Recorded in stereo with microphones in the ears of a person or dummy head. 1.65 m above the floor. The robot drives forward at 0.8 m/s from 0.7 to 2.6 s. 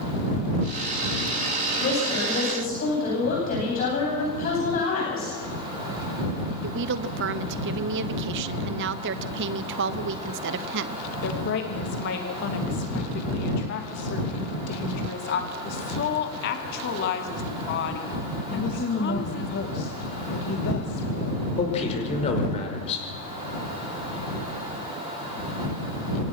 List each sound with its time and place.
1.8 s a woman speaking: 50° left (ahead or behind), 9.5 m; by 5.3 s 45° left (ahead or behind), 10 m
6.6 s a woman speaking: 65° right (ahead or behind), 0.8 m
11.2 s a woman speaking: 60° left (ahead or behind), 3 m
15.6 s a woman speaking: 70° left (ahead or behind), 3 m
18.5 s a woman speaking: 70° left (ahead or behind), 2 m
21.6 s a man speaking: 45° left (ahead or behind), 5 m